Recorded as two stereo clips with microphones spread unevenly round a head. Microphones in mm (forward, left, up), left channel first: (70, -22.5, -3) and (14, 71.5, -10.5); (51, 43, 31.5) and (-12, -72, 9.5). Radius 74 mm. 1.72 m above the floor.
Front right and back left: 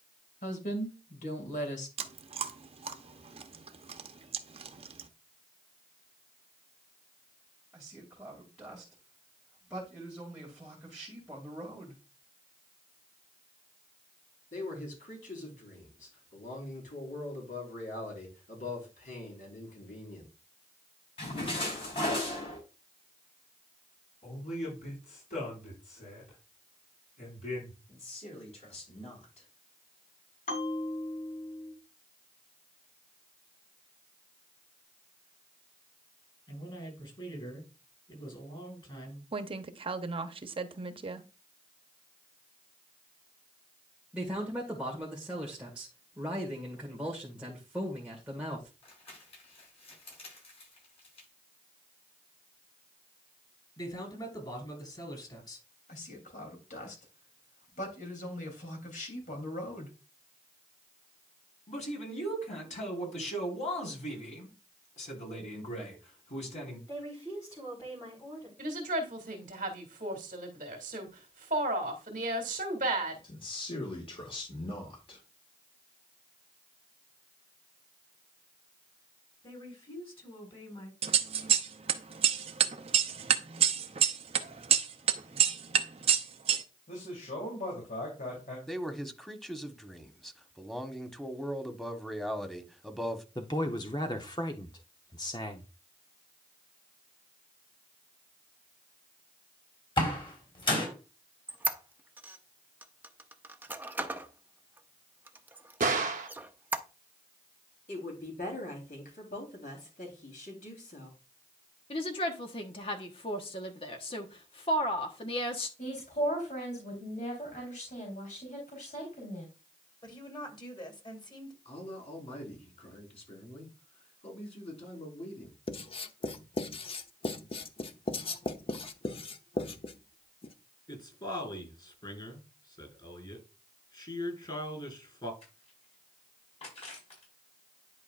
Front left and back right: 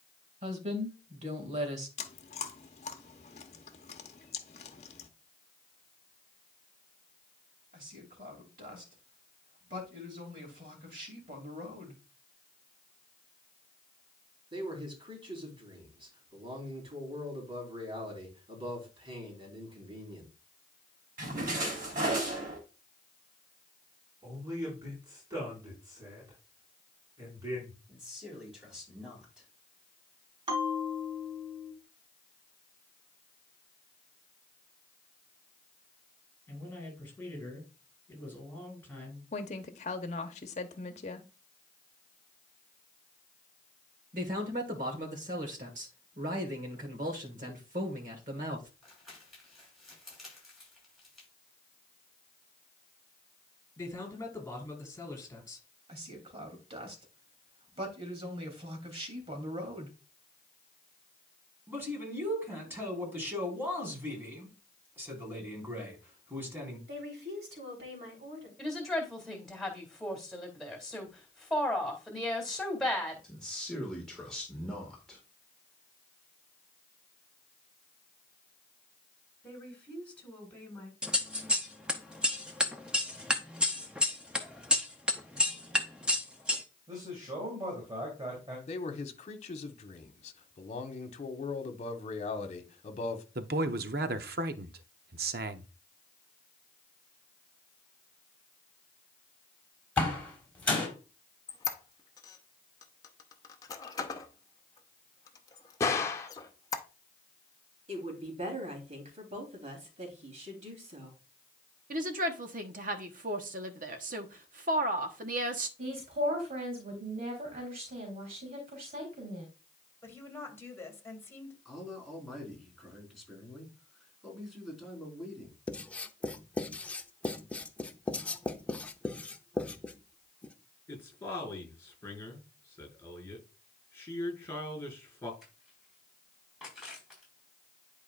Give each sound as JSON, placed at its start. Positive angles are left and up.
{"t": 0.4, "sound": "a woman speaking", "azimuth_deg": -80, "distance_m": 2.5}
{"t": 2.0, "sound": "chewing", "azimuth_deg": 95, "distance_m": 0.8}
{"t": 7.7, "sound": "a man speaking", "azimuth_deg": -155, "distance_m": 2.5}
{"t": 14.5, "sound": "a man speaking", "azimuth_deg": -65, "distance_m": 4.0}
{"t": 21.2, "sound": "a splash", "azimuth_deg": -95, "distance_m": 3.0}
{"t": 24.2, "sound": "a man speaking", "azimuth_deg": -55, "distance_m": 5.0}
{"t": 27.9, "sound": "a man speaking", "azimuth_deg": -35, "distance_m": 4.5}
{"t": 30.5, "sound": "a bell", "azimuth_deg": -65, "distance_m": 3.5}
{"t": 36.5, "sound": "a man speaking", "azimuth_deg": -15, "distance_m": 6.0}
{"t": 39.3, "sound": "a woman speaking", "azimuth_deg": 90, "distance_m": 0.9}
{"t": 44.1, "sound": "a man speaking", "azimuth_deg": -155, "distance_m": 1.7}
{"t": 48.8, "sound": "crumpling", "azimuth_deg": -30, "distance_m": 6.5}
{"t": 53.8, "sound": "a man speaking", "azimuth_deg": -10, "distance_m": 4.5}
{"t": 55.9, "sound": "a man speaking", "azimuth_deg": -70, "distance_m": 3.0}
{"t": 61.7, "sound": "a man speaking", "azimuth_deg": -45, "distance_m": 4.5}
{"t": 66.9, "sound": "a woman speaking", "azimuth_deg": -130, "distance_m": 3.5}
{"t": 68.6, "sound": "a woman speaking", "azimuth_deg": 150, "distance_m": 2.5}
{"t": 73.2, "sound": "a man speaking", "azimuth_deg": -25, "distance_m": 1.9}
{"t": 79.4, "sound": "a woman speaking", "azimuth_deg": -20, "distance_m": 5.5}
{"t": 81.0, "sound": "scissors", "azimuth_deg": 150, "distance_m": 0.6}
{"t": 86.9, "sound": "a man speaking", "azimuth_deg": -60, "distance_m": 3.0}
{"t": 88.7, "sound": "a man speaking", "azimuth_deg": 25, "distance_m": 1.2}
{"t": 93.3, "sound": "a man speaking", "azimuth_deg": -125, "distance_m": 0.7}
{"t": 100.0, "sound": "a door slam", "azimuth_deg": -20, "distance_m": 4.0}
{"t": 101.5, "sound": "a squeak", "azimuth_deg": 55, "distance_m": 0.7}
{"t": 105.8, "sound": "a gunshot", "azimuth_deg": 135, "distance_m": 1.0}
{"t": 107.9, "sound": "a woman speaking", "azimuth_deg": -85, "distance_m": 3.5}
{"t": 111.9, "sound": "a woman speaking", "azimuth_deg": -95, "distance_m": 1.1}
{"t": 115.8, "sound": "a woman speaking", "azimuth_deg": -100, "distance_m": 3.5}
{"t": 120.0, "sound": "a woman speaking", "azimuth_deg": -10, "distance_m": 2.5}
{"t": 121.7, "sound": "a man speaking", "azimuth_deg": -30, "distance_m": 4.0}
{"t": 125.7, "sound": "writing", "azimuth_deg": -20, "distance_m": 0.7}
{"t": 130.9, "sound": "a man speaking", "azimuth_deg": -10, "distance_m": 5.5}
{"t": 135.4, "sound": "crushing", "azimuth_deg": -35, "distance_m": 5.0}